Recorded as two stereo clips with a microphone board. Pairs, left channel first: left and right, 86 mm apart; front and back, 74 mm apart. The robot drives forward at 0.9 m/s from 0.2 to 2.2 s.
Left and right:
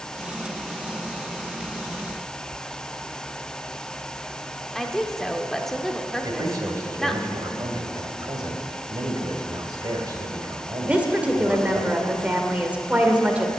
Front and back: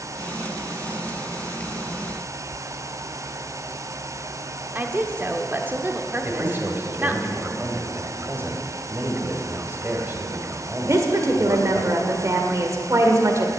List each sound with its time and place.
4.8 s a woman speaking: 170° left, 0.9 m
6.2 s a man speaking: 120° right, 2.5 m
10.8 s a woman speaking: 160° right, 1.7 m